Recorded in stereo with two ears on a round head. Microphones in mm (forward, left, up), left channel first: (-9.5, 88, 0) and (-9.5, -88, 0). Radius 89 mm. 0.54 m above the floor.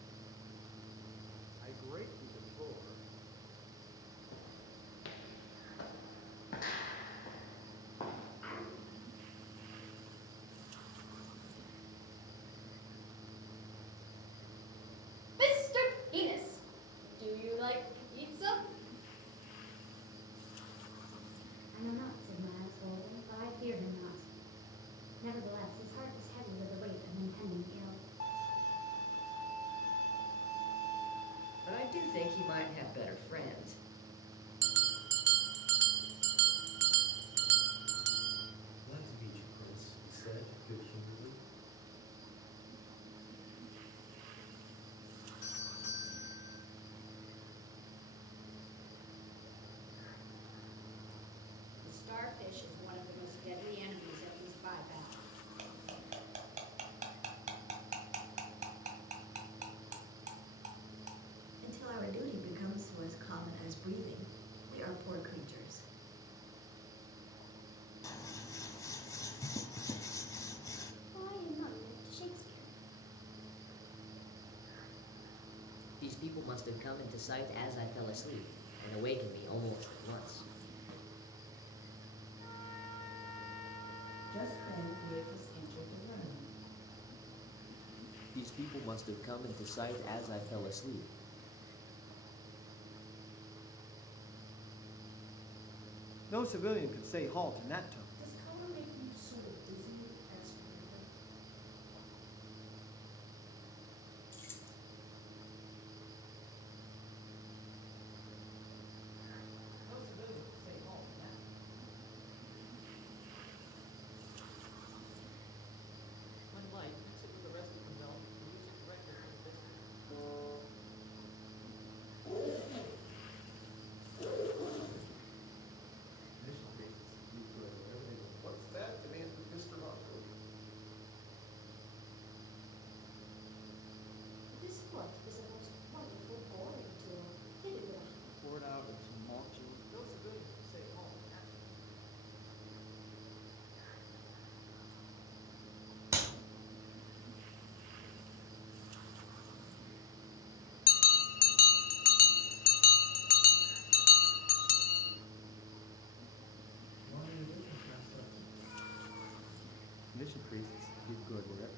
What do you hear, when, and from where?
1.6 s a man speaking: 15° right (ahead or behind), 1.1 m
4.3 s footsteps: 55° left (ahead or behind), 1.3 m; by 8.3 s 30° left (ahead or behind), 2.5 m
8.4 s a clunk: 5° left (ahead or behind), 1.3 m
15.4 s a shout: 25° right (ahead or behind), 2.5 m
21.7 s a woman speaking: 45° right (ahead or behind), 1.6 m
28.2 s a violin: 80° left, 5 m
31.7 s a woman speaking: 50° left (ahead or behind), 1.7 m
34.6 s a bell: 60° right (ahead or behind), 0.8 m
38.9 s a man speaking: 40° left (ahead or behind), 3 m
45.4 s a doorbell: 35° left (ahead or behind), 3.5 m
51.8 s a woman speaking: 45° right (ahead or behind), 1.8 m
55.6 s cutlery clinking: 40° right (ahead or behind), 2.0 m
61.6 s a woman speaking: 65° right (ahead or behind), 2 m
68.0 s scissors: 15° left (ahead or behind), 0.8 m
71.1 s a woman speaking: 25° left (ahead or behind), 1.5 m
76.0 s a man speaking: 55° left (ahead or behind), 1.3 m
80.9 s a snare drum: 15° right (ahead or behind), 3 m
82.4 s a trumpet: 35° left (ahead or behind), 1.8 m
84.3 s a woman speaking: 30° left (ahead or behind), 3 m
88.3 s a man speaking: 15° left (ahead or behind), 0.7 m
96.3 s a man speaking: 10° left (ahead or behind), 0.6 m
98.2 s a woman speaking: 60° right (ahead or behind), 2.5 m
104.3 s keys jangling: 10° left (ahead or behind), 0.7 m
109.9 s a man speaking: 10° right (ahead or behind), 2.5 m
116.5 s a man speaking: 25° left (ahead or behind), 1.5 m
120.1 s a piano: 5° left (ahead or behind), 4 m
122.2 s a zipper: 20° left (ahead or behind), 1.2 m
126.4 s a man speaking: 15° right (ahead or behind), 4 m
128.4 s a man speaking: 10° left (ahead or behind), 2.5 m
134.5 s a woman speaking: 25° right (ahead or behind), 1.9 m
138.2 s a man speaking: 40° left (ahead or behind), 0.8 m
139.9 s a man speaking: 20° left (ahead or behind), 2 m
146.1 s a clap: 15° right (ahead or behind), 1.7 m
150.9 s a bell: 45° left (ahead or behind), 0.7 m
157.1 s a man speaking: 45° left (ahead or behind), 2.5 m
158.5 s a cat meowing: 80° left, 1.5 m
160.1 s a man speaking: 15° left (ahead or behind), 0.6 m